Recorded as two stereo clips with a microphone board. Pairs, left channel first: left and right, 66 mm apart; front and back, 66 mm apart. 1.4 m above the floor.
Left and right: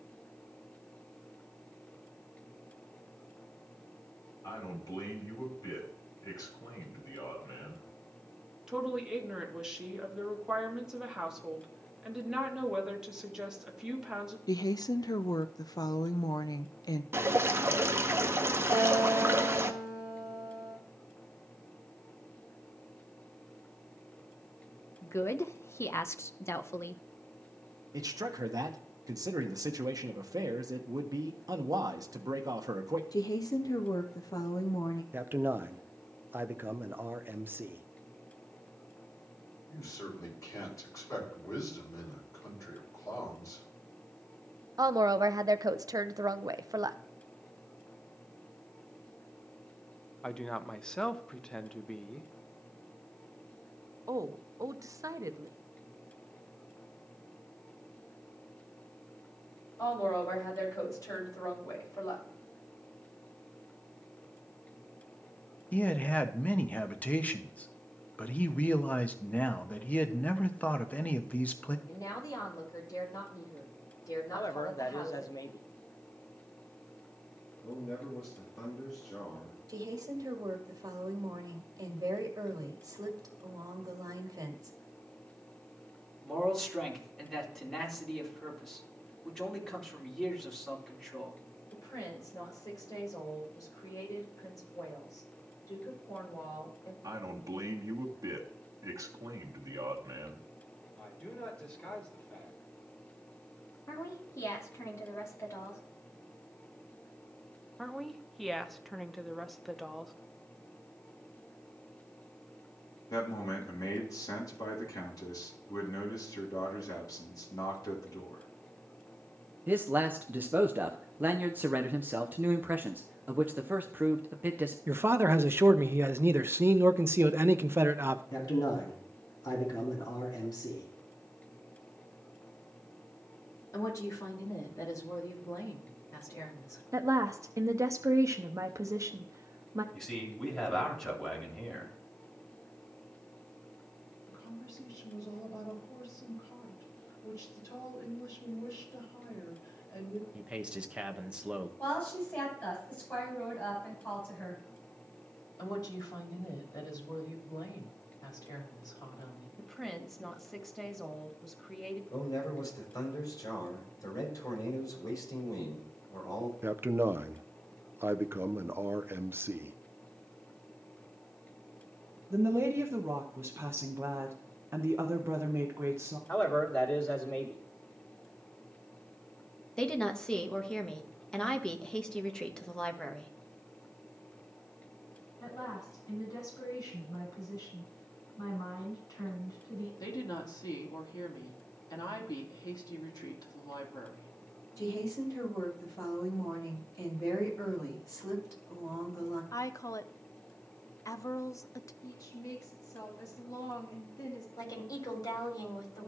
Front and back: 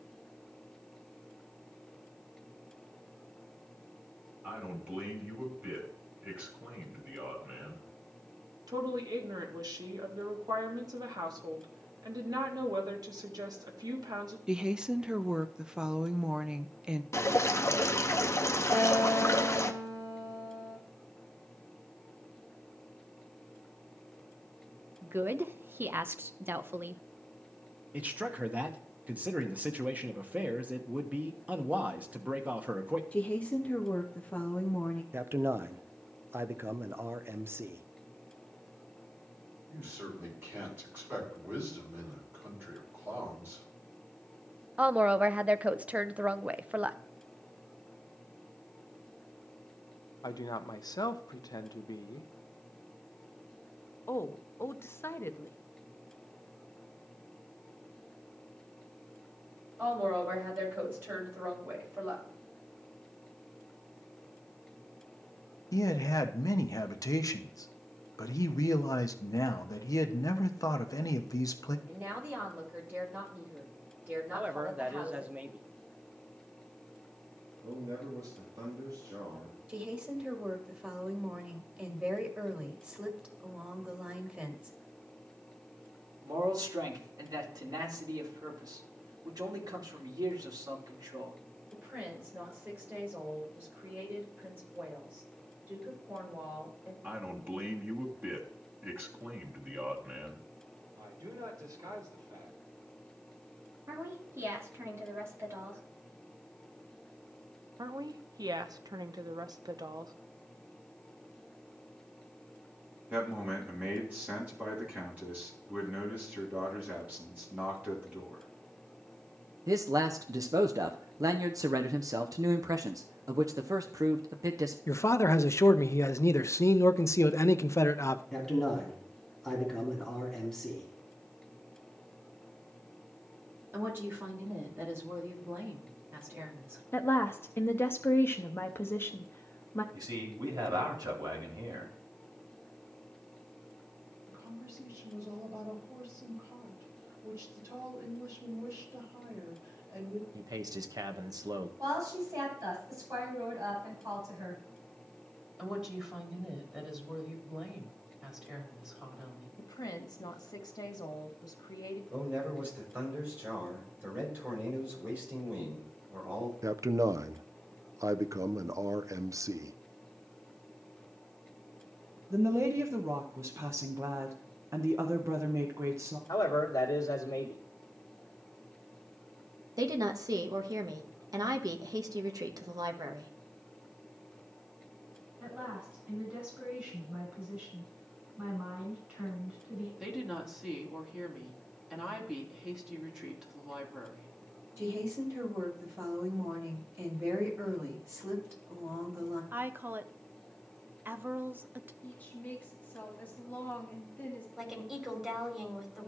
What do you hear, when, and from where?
4.4 s a man speaking: 115° left, 5.5 m
8.7 s a woman speaking: 170° right, 1.8 m
14.5 s a woman speaking: 105° left, 0.6 m
17.1 s dripping: 40° right, 0.7 m
18.7 s a guitar: 145° left, 3.5 m
25.0 s a woman speaking: 130° left, 0.6 m
27.9 s a man speaking: 110° right, 1.1 m
33.1 s a woman speaking: 70° left, 0.7 m
35.1 s a man speaking: 135° right, 0.6 m
39.7 s a man speaking: 130° left, 6.5 m
44.8 s a woman speaking: 110° right, 0.6 m
50.2 s a man speaking: 10° left, 0.7 m
54.1 s a woman speaking: 50° right, 0.7 m
59.8 s a woman speaking: 125° left, 6 m
65.7 s a man speaking: 25° left, 1.0 m
71.9 s a woman speaking: 120° left, 3.5 m
74.3 s a man speaking: 115° left, 1.0 m
77.6 s a man speaking: 150° left, 3.5 m
79.7 s a woman speaking: 110° right, 2 m
86.2 s a man speaking: 170° left, 2.5 m
91.7 s a woman speaking: 125° left, 5.5 m
97.0 s a man speaking: 125° right, 1.6 m
101.0 s a man speaking: 160° left, 3.5 m
103.9 s a woman speaking: 135° left, 3 m
107.8 s a woman speaking: straight behind, 0.8 m
113.1 s a man speaking: 115° left, 3 m
119.7 s a man speaking: 150° right, 0.6 m
124.9 s a man speaking: 40° right, 0.5 m
128.3 s a man speaking: 90° left, 3 m
133.7 s a woman speaking: 130° left, 3 m
136.9 s a woman speaking: 50° right, 0.7 m
139.9 s a man speaking: 170° left, 3 m
144.3 s a woman speaking: 130° left, 6 m
150.3 s a man speaking: 165° right, 1.0 m
151.8 s a woman speaking: 150° left, 5.5 m
155.6 s a woman speaking: 105° left, 3.5 m
159.6 s a woman speaking: 5° left, 1.7 m
162.1 s a man speaking: 120° left, 5.5 m
166.6 s a man speaking: 140° right, 0.5 m
172.3 s a woman speaking: 135° right, 1.0 m
176.3 s a man speaking: 25° left, 1.9 m
179.8 s a woman speaking: 170° left, 1.1 m
185.4 s a woman speaking: 115° left, 6 m
190.0 s a woman speaking: 100° left, 2.5 m
194.8 s a woman speaking: 135° left, 5.5 m
199.5 s a woman speaking: 125° left, 0.6 m
202.0 s a woman speaking: 65° left, 2 m
204.6 s a woman speaking: 100° left, 3.5 m